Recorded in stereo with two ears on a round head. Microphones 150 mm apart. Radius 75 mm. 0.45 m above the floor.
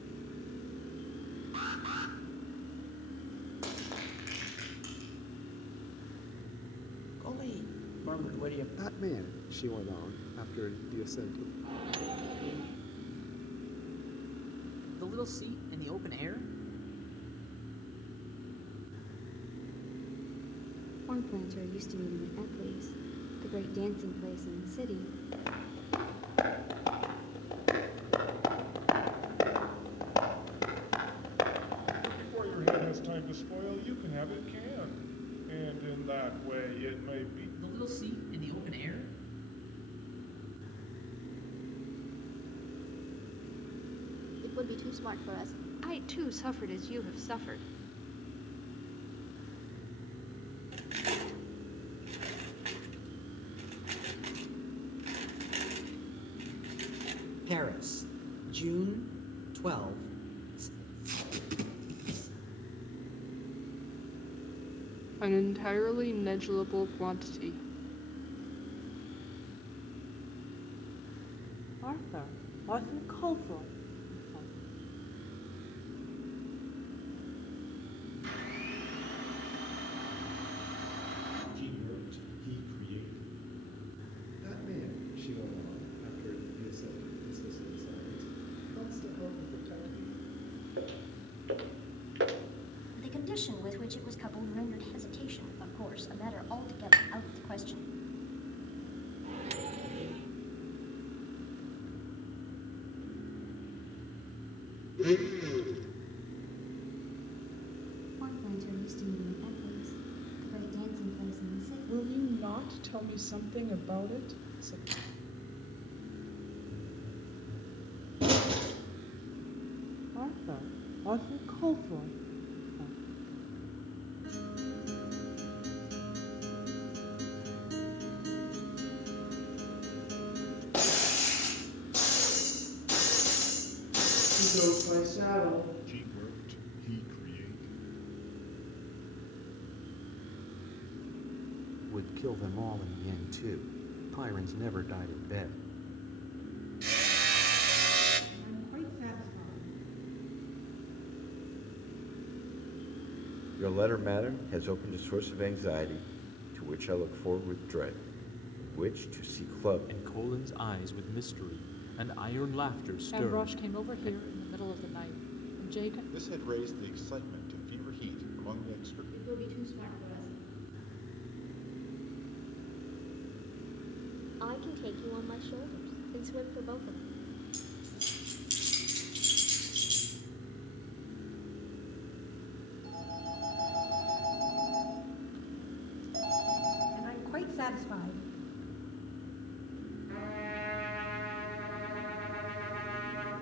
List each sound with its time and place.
1.5 s an alarm: 35° right (ahead or behind), 3.5 m
3.6 s crushing: 20° right (ahead or behind), 9.5 m
7.2 s a woman speaking: 35° left (ahead or behind), 2 m
8.8 s a man speaking: 20° left (ahead or behind), 0.8 m
11.6 s a microwave: 30° right (ahead or behind), 0.5 m
15.0 s a man speaking: 20° right (ahead or behind), 0.9 m
21.1 s a woman speaking: centre (ahead or behind), 1.4 m
25.3 s tapping: 25° left (ahead or behind), 4.5 m
32.0 s a man speaking: 45° right (ahead or behind), 2.5 m
37.6 s a man speaking: 50° right (ahead or behind), 4 m
44.4 s a woman speaking: 25° right (ahead or behind), 0.7 m
45.8 s a woman speaking: 5° right (ahead or behind), 1.0 m
50.7 s cutlery clinking: 40° right (ahead or behind), 1.9 m
57.5 s a man speaking: 30° right (ahead or behind), 1.4 m
60.8 s tape being pulled: 50° right (ahead or behind), 3 m
65.2 s a woman speaking: centre (ahead or behind), 0.7 m
71.8 s a woman speaking: 15° left (ahead or behind), 1.2 m
78.2 s a blender: 75° right (ahead or behind), 6 m
81.5 s a man speaking: 35° right (ahead or behind), 8.5 m
84.4 s a man speaking: 5° right (ahead or behind), 7.5 m
90.8 s footsteps: 80° right, 4 m; by 92.4 s 70° right (ahead or behind), 3 m
93.0 s a woman speaking: 5° left (ahead or behind), 2.5 m
96.9 s tapping: 25° right (ahead or behind), 0.7 m
99.2 s a microwave: 40° right (ahead or behind), 0.8 m
105.0 s a blender: centre (ahead or behind), 2.5 m
108.2 s a woman speaking: 20° right (ahead or behind), 4.5 m
111.9 s a woman speaking: 30° right (ahead or behind), 1.8 m
114.9 s a camera shutter: 35° right (ahead or behind), 4.5 m
116.7 s a pop: 30° right (ahead or behind), 4 m
120.2 s a woman speaking: 20° right (ahead or behind), 0.8 m
124.2 s a guitar: 75° right (ahead or behind), 3.5 m
130.7 s breaking glass: 10° left (ahead or behind), 9 m
134.4 s a woman speaking: 50° right (ahead or behind), 9 m
135.9 s a man speaking: 55° left (ahead or behind), 1.7 m
141.8 s a man speaking: 20° right (ahead or behind), 1.2 m
146.8 s hammering: 60° right (ahead or behind), 2.5 m
148.3 s a woman speaking: 50° right (ahead or behind), 4 m
153.6 s a man speaking: 15° right (ahead or behind), 1.3 m
159.9 s a man speaking: 25° left (ahead or behind), 0.8 m
163.1 s a woman speaking: 25° left (ahead or behind), 1.0 m
166.1 s a man speaking: 30° right (ahead or behind), 1.9 m
169.1 s a woman speaking: 50° right (ahead or behind), 9 m
174.4 s a woman speaking: 30° right (ahead or behind), 1.3 m
177.5 s keys jangling: 25° right (ahead or behind), 9 m
182.8 s a phone ringing: 60° right (ahead or behind), 3.5 m
186.9 s a woman speaking: 25° left (ahead or behind), 2.5 m
190.1 s a trumpet: 60° right (ahead or behind), 9.5 m